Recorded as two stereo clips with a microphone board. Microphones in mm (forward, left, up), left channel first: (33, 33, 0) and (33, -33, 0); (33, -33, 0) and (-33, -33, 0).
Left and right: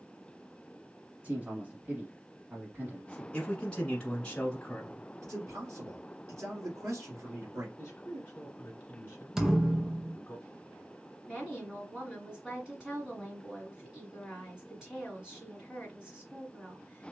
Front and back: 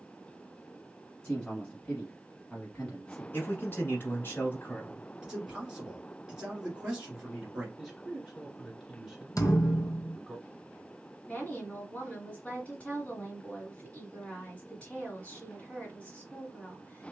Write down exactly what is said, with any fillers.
Seems almost a pity, a repentant sea. If we continue to unshell the Colonel, it's impossible. It's out of the question for me to bring. Many an old woman was led to tell the lame boy with the eager eyes the tales she had heard as a schoolgirl.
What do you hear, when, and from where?
1.2 s a man speaking: 60° right, 1.2 m
3.3 s a man speaking: 25° left, 1.4 m
5.2 s a man speaking: 105° right, 2 m
7.8 s a man speaking: 110° left, 1.5 m
9.4 s a thud: 5° right, 0.5 m
11.3 s a woman speaking: 30° right, 1.7 m